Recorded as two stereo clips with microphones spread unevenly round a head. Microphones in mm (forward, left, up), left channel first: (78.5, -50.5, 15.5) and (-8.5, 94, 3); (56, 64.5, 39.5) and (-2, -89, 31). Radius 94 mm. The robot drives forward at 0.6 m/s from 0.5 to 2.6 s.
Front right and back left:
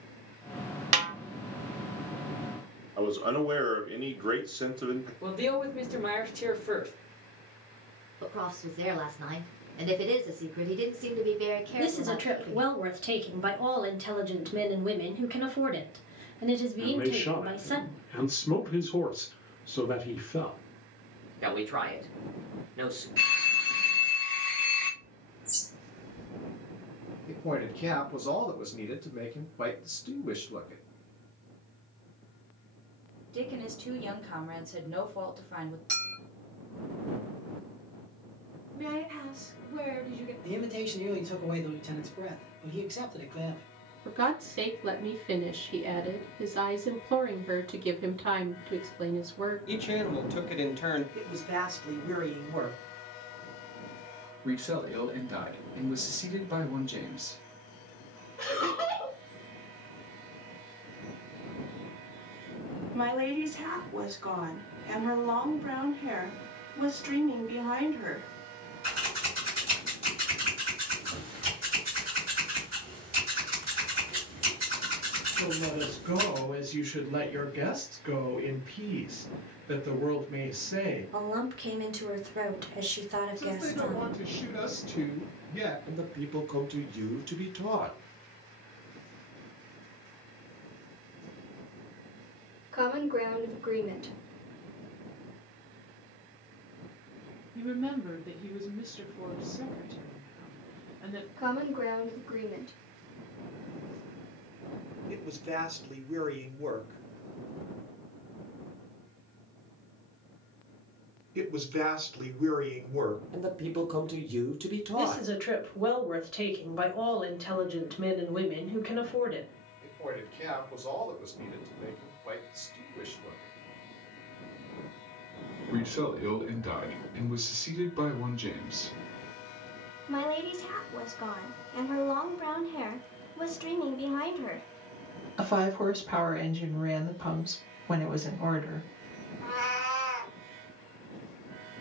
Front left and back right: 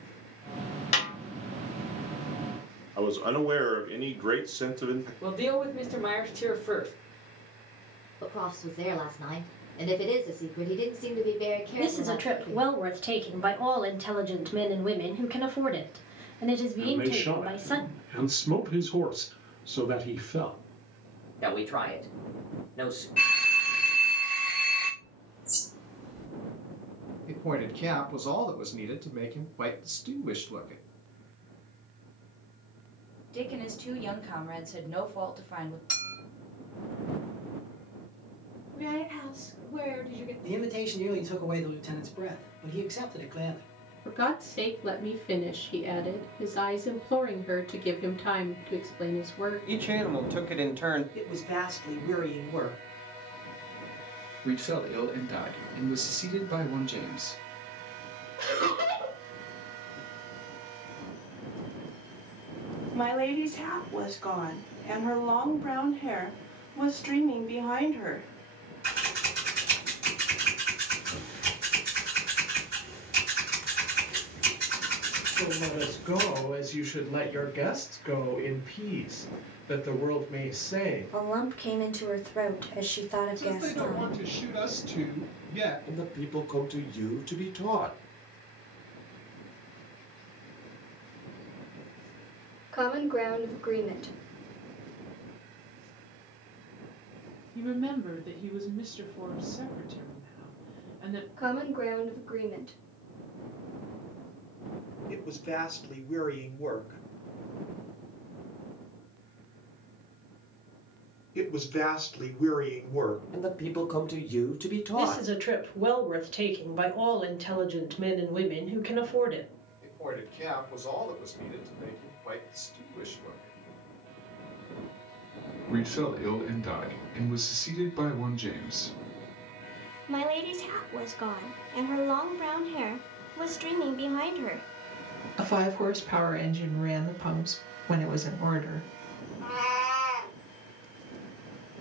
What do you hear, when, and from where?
0.9 s a snare drum: 95° left, 0.5 m; by 1.1 s 115° left, 0.5 m
3.0 s a man speaking: 175° right, 0.5 m
5.2 s a man speaking: 170° left, 1.3 m
8.2 s a woman speaking: 135° left, 0.5 m
11.8 s a woman speaking: 170° left, 0.8 m
16.8 s a man speaking: 135° right, 1.2 m
21.4 s a man speaking: 145° left, 0.9 m
23.2 s a phone ringing: 150° left, 1.5 m
25.0 s a bird: 160° left, 1.4 m
27.3 s a man speaking: 110° right, 0.8 m
33.3 s a woman speaking: 175° right, 1.5 m
35.9 s a clink: 165° left, 1.7 m
38.8 s a woman speaking: 120° left, 1.3 m
40.4 s a man speaking: straight behind, 1.4 m
44.0 s a woman speaking: 125° left, 1.5 m
49.7 s a man speaking: 45° right, 0.5 m
51.1 s a man speaking: 145° left, 1.5 m
54.4 s a man speaking: 160° right, 1.1 m
58.4 s laughter: 145° right, 1.0 m
62.9 s a woman speaking: 155° left, 1.7 m
68.8 s scissors: straight behind, 2.5 m
75.4 s a woman speaking: 130° left, 1.3 m
81.1 s a woman speaking: 150° left, 1.2 m
83.4 s a woman speaking: 135° right, 1.6 m
85.9 s a man speaking: 115° left, 1.3 m
92.7 s a woman speaking: 165° left, 1.6 m
97.5 s a woman speaking: 165° right, 0.5 m
101.4 s a woman speaking: 165° right, 1.4 m
105.1 s a man speaking: 100° left, 1.0 m
111.3 s a man speaking: 120° left, 1.3 m
113.3 s a man speaking: 150° left, 0.6 m
115.0 s a woman speaking: 145° right, 1.0 m
119.8 s a man speaking: 175° left, 2 m
125.7 s a man speaking: 165° left, 2.5 m
130.1 s a woman speaking: 120° right, 0.5 m
135.4 s a woman speaking: 155° right, 0.9 m
139.4 s a cat meowing: 165° left, 2.5 m